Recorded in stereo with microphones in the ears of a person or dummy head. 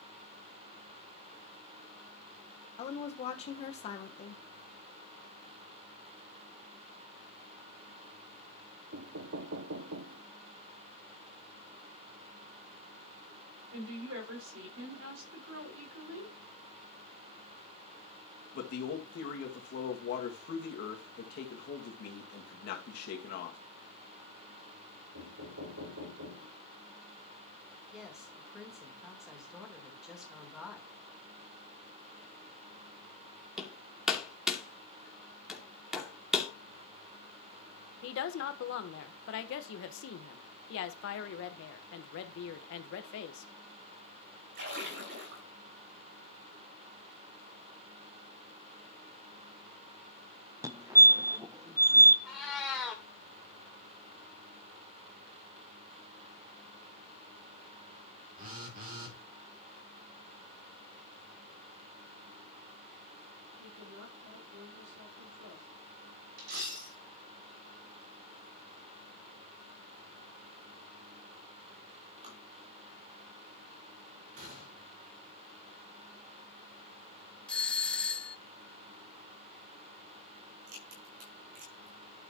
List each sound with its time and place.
2.8 s a woman speaking: 35° left (ahead or behind), 1.4 m
8.9 s knocking: 65° right (ahead or behind), 0.7 m
13.7 s a woman speaking: 85° right, 5 m
18.5 s a man speaking: 55° left (ahead or behind), 2 m
25.1 s knocking: 80° right, 5 m
27.9 s a woman speaking: 5° right (ahead or behind), 2.5 m
33.6 s hammering: centre (ahead or behind), 2.5 m
38.0 s a woman speaking: 70° left (ahead or behind), 1.3 m
44.5 s a splash: 60° right (ahead or behind), 5.5 m
50.6 s a fire alarm: 15° right (ahead or behind), 0.5 m
52.2 s a cat meowing: centre (ahead or behind), 1.9 m
58.4 s a phone buzzing: 45° right (ahead or behind), 3.5 m
63.6 s a woman speaking: 90° right, 5 m
66.4 s a dropped coin: 60° right (ahead or behind), 5.5 m
72.2 s tapping: 40° right (ahead or behind), 3 m
74.4 s a gunshot: 50° right (ahead or behind), 2.5 m
77.5 s a doorbell: 10° left (ahead or behind), 0.5 m
80.7 s a crack: 80° right, 6.5 m